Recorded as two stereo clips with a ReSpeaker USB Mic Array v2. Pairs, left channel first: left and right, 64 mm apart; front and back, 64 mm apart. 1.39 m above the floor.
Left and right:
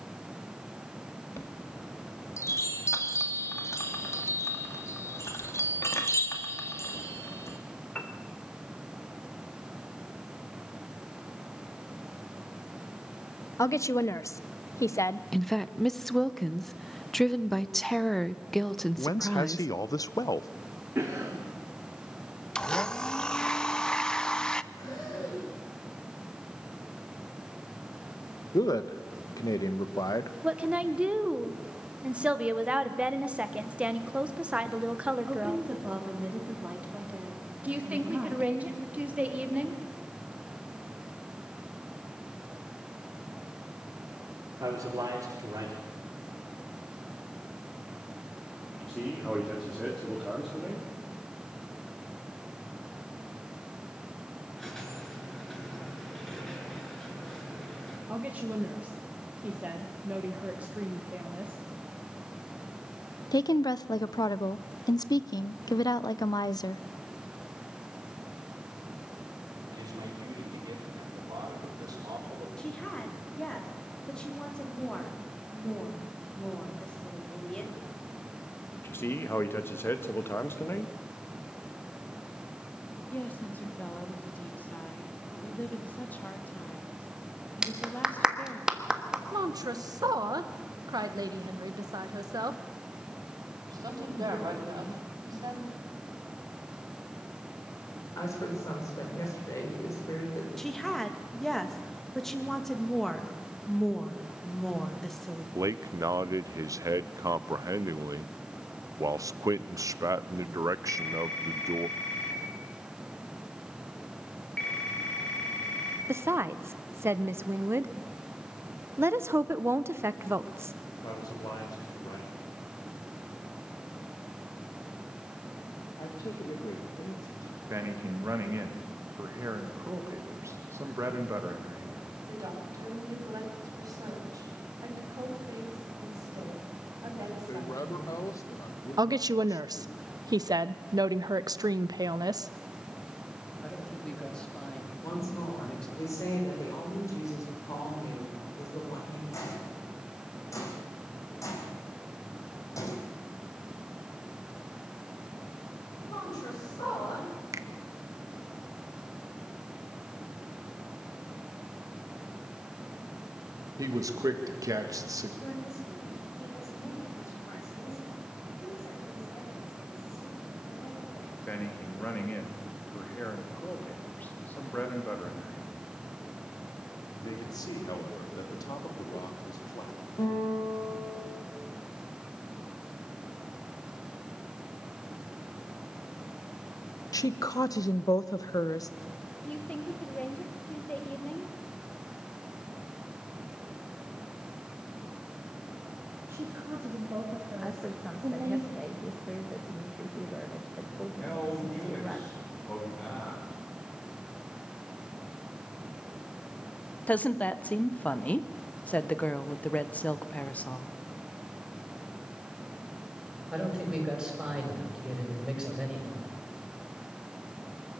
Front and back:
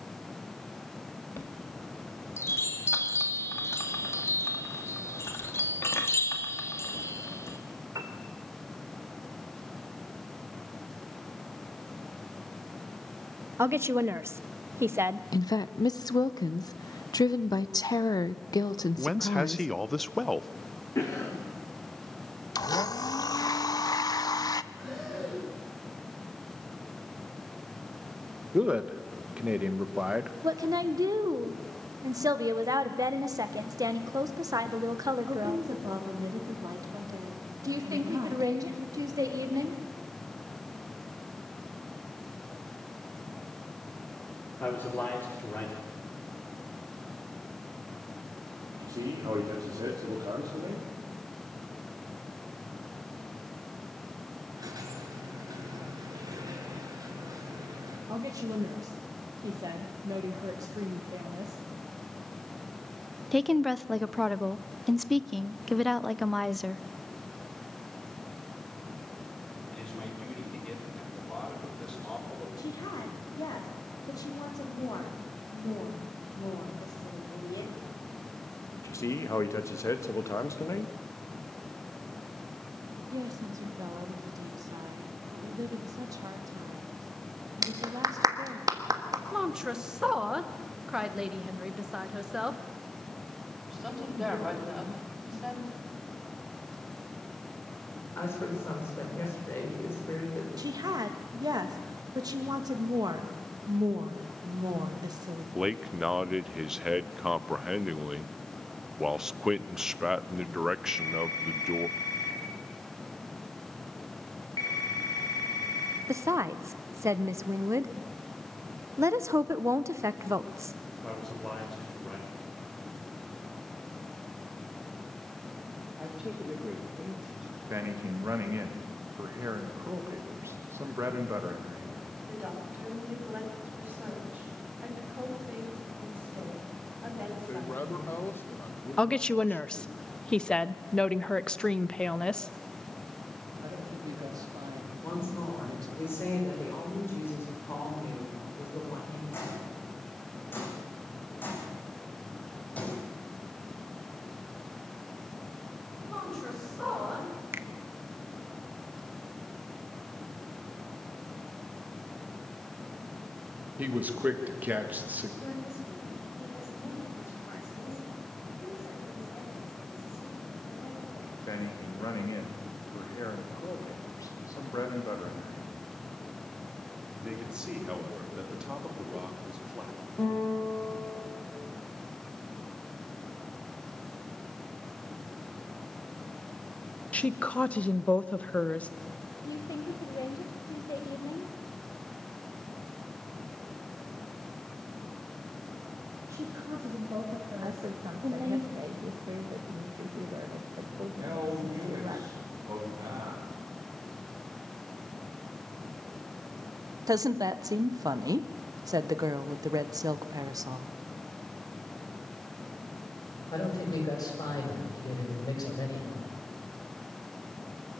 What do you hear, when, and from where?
1.4 s a chime: 45° left, 1.9 m
8.0 s a piano: 160° left, 1.8 m
13.6 s a woman speaking: 130° left, 0.6 m
15.3 s a woman speaking: 5° left, 0.6 m
19.0 s a man speaking: 85° left, 0.5 m
20.9 s a cough: 40° right, 3 m
22.6 s a blender: 10° left, 0.5 m
24.7 s breathing: 90° left, 7.5 m
28.5 s a man speaking: 105° left, 1.1 m
30.4 s a woman speaking: 160° right, 1.3 m
35.3 s a woman speaking: 160° right, 3.5 m
37.6 s a woman speaking: 160° right, 2.5 m
44.6 s a man speaking: 65° right, 4.5 m
48.7 s a man speaking: straight behind, 3 m
54.6 s a squeak: 170° left, 3.5 m
58.1 s a woman speaking: 155° right, 1.3 m
63.3 s a woman speaking: 90° left, 0.5 m
69.7 s a man speaking: 80° right, 5.5 m
72.6 s a woman speaking: 15° left, 3 m
78.8 s a man speaking: 40° left, 1.3 m
83.1 s a woman speaking: 155° left, 1.9 m
87.6 s a clap: 170° right, 1.4 m
89.3 s a woman speaking: 100° right, 1.4 m
93.7 s a woman speaking: 95° right, 6 m
98.2 s a woman speaking: 50° left, 5.5 m
100.6 s a woman speaking: 175° left, 2 m
105.5 s a man speaking: 100° right, 0.5 m
110.9 s a phone ringing: 15° left, 3 m
116.1 s a woman speaking: 140° right, 0.8 m
121.0 s a man speaking: 80° left, 6 m
126.0 s a woman speaking: 100° left, 2 m
127.7 s a man speaking: 135° right, 2 m
132.3 s a woman speaking: 115° right, 5 m
137.5 s a man speaking: 55° left, 1.5 m
139.0 s a woman speaking: 80° right, 0.6 m
143.6 s a man speaking: 170° left, 4 m
145.0 s a woman speaking: 50° left, 6 m
149.3 s footsteps: 55° left, 5 m; by 153.1 s 65° left, 3 m
156.1 s a woman speaking: 80° left, 9 m
157.5 s a finger snap: 125° right, 0.8 m
163.8 s a man speaking: 120° right, 2 m
165.4 s a woman speaking: 45° left, 7.5 m
171.5 s a man speaking: 25° left, 2.5 m
177.2 s a man speaking: 105° left, 3 m
180.2 s a guitar: 65° left, 6 m
187.1 s a woman speaking: 70° left, 0.8 m
189.4 s a woman speaking: 20° left, 1.1 m
196.3 s a woman speaking: 140° right, 2 m
197.6 s a woman speaking: straight behind, 1.4 m
201.2 s a man speaking: 155° left, 5.5 m
207.1 s a woman speaking: 155° left, 0.7 m
213.5 s a man speaking: 10° right, 6 m